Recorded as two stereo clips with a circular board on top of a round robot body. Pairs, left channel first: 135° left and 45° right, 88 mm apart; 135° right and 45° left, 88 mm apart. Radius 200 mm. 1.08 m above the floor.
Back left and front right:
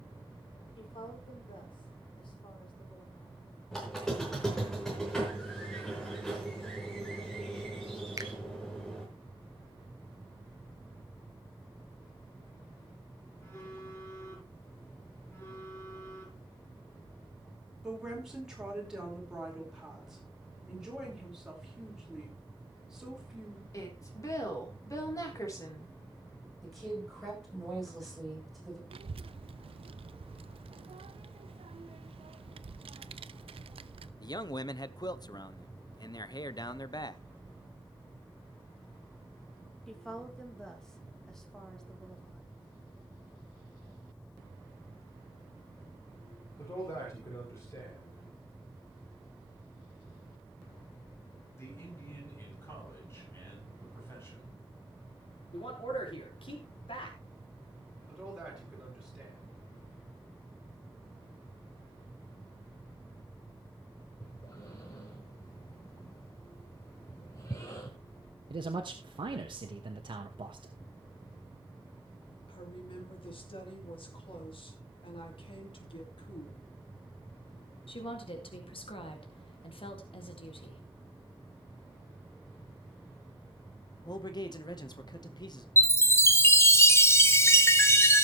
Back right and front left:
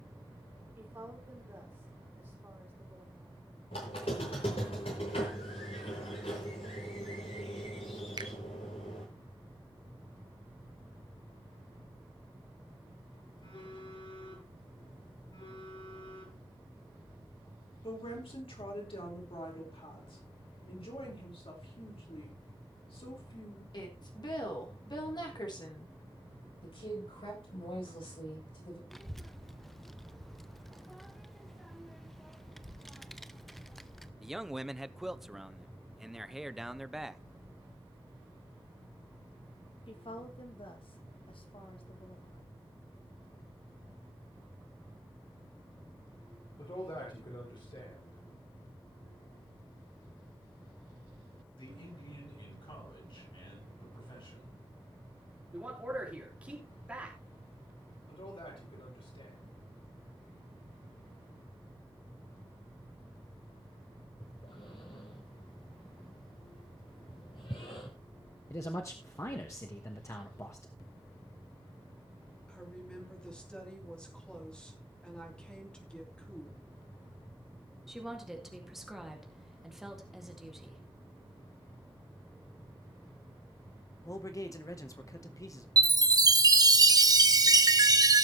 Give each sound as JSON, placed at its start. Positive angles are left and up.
{"t": 0.8, "sound": "a woman speaking", "azimuth_deg": 110, "distance_m": 5.0}
{"t": 3.7, "sound": "a squeak", "azimuth_deg": -140, "distance_m": 0.9}
{"t": 8.2, "sound": "a finger snap", "azimuth_deg": 5, "distance_m": 0.8}
{"t": 13.4, "sound": "a phone buzzing", "azimuth_deg": -160, "distance_m": 7.5}
{"t": 17.8, "sound": "a woman speaking", "azimuth_deg": -130, "distance_m": 4.5}
{"t": 23.7, "sound": "a woman speaking", "azimuth_deg": -175, "distance_m": 3.5}
{"t": 26.6, "sound": "a woman speaking", "azimuth_deg": -135, "distance_m": 8.0}
{"t": 28.9, "sound": "a child speaking", "azimuth_deg": -45, "distance_m": 0.6}
{"t": 34.2, "sound": "a man speaking", "azimuth_deg": 130, "distance_m": 0.8}
{"t": 39.9, "sound": "a woman speaking", "azimuth_deg": -140, "distance_m": 2.5}
{"t": 46.6, "sound": "a man speaking", "azimuth_deg": -170, "distance_m": 5.5}
{"t": 51.5, "sound": "a man speaking", "azimuth_deg": -165, "distance_m": 8.0}
{"t": 55.5, "sound": "a man speaking", "azimuth_deg": 120, "distance_m": 4.5}
{"t": 58.1, "sound": "a man speaking", "azimuth_deg": -125, "distance_m": 6.0}
{"t": 64.2, "sound": "breathing", "azimuth_deg": -170, "distance_m": 1.1}
{"t": 68.5, "sound": "a man speaking", "azimuth_deg": -75, "distance_m": 1.2}
{"t": 72.5, "sound": "a woman speaking", "azimuth_deg": 145, "distance_m": 3.5}
{"t": 77.9, "sound": "a woman speaking", "azimuth_deg": 130, "distance_m": 2.0}
{"t": 84.0, "sound": "a man speaking", "azimuth_deg": 170, "distance_m": 1.1}
{"t": 85.8, "sound": "a chime", "azimuth_deg": 80, "distance_m": 1.2}